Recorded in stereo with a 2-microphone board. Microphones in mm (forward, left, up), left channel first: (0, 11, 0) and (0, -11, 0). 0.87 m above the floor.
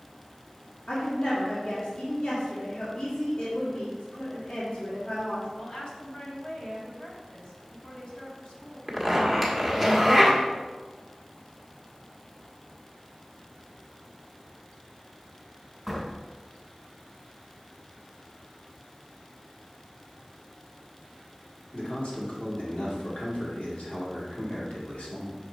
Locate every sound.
0.9 s a woman speaking: 70° left (ahead or behind), 2 m
5.6 s a woman speaking: 50° left (ahead or behind), 1.9 m
8.9 s a zipper: 5° left (ahead or behind), 1.5 m
15.9 s a door slam: centre (ahead or behind), 2.5 m
21.7 s a man speaking: 75° left (ahead or behind), 2.5 m